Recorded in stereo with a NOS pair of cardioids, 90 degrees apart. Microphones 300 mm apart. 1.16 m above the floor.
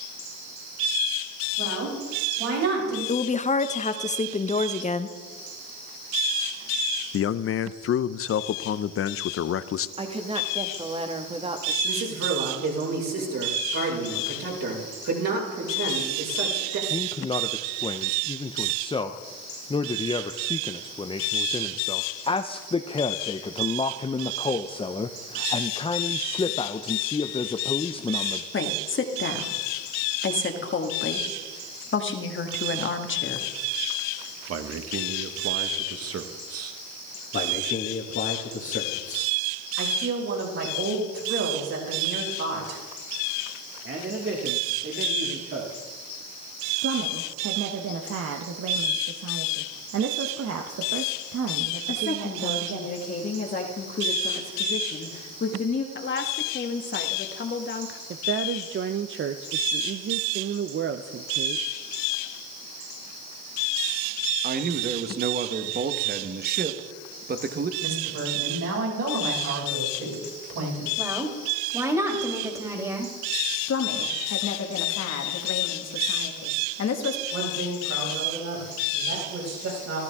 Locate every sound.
1.6 s a woman speaking: 70° right, 7.5 m; by 3.0 s 75° right, 7.5 m
3.1 s a woman speaking: 25° left, 0.9 m
7.1 s a man speaking: 45° left, 0.6 m
10.0 s a woman speaking: 20° right, 1.7 m
11.8 s a man speaking: 65° right, 5.5 m
16.9 s a man speaking: 15° left, 0.5 m
22.3 s a man speaking: 20° left, 0.5 m
28.5 s a woman speaking: 40° left, 1.7 m
34.5 s a man speaking: 50° right, 1.5 m
37.3 s a man speaking: 40° left, 1.7 m
39.8 s a woman speaking: 60° right, 5.5 m
43.9 s a man speaking: 40° right, 2 m
46.8 s a woman speaking: 50° right, 1.1 m
51.9 s a woman speaking: 35° left, 1.7 m
56.0 s a woman speaking: 40° left, 1.5 m
58.1 s a woman speaking: 40° right, 0.6 m
64.4 s a man speaking: 30° right, 1.2 m
67.8 s a woman speaking: 60° right, 7 m
71.0 s a woman speaking: 10° right, 3 m
73.7 s a woman speaking: 55° left, 1.9 m
77.3 s a man speaking: 55° right, 5.5 m